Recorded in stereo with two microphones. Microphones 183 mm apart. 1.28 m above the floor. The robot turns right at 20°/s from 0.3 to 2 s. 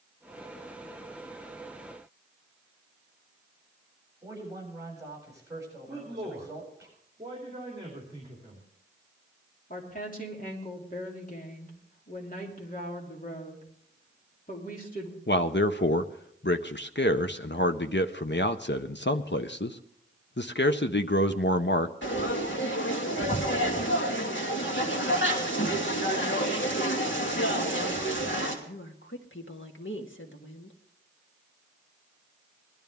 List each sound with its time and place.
4.2 s a man speaking: 15° right (ahead or behind), 7.5 m
5.9 s a man speaking: 30° right (ahead or behind), 3.5 m
9.7 s a woman speaking: 45° left (ahead or behind), 3 m
15.3 s a man speaking: 65° left (ahead or behind), 0.6 m
22.0 s frying: 75° left (ahead or behind), 2.5 m
28.7 s a woman speaking: 85° left, 1.6 m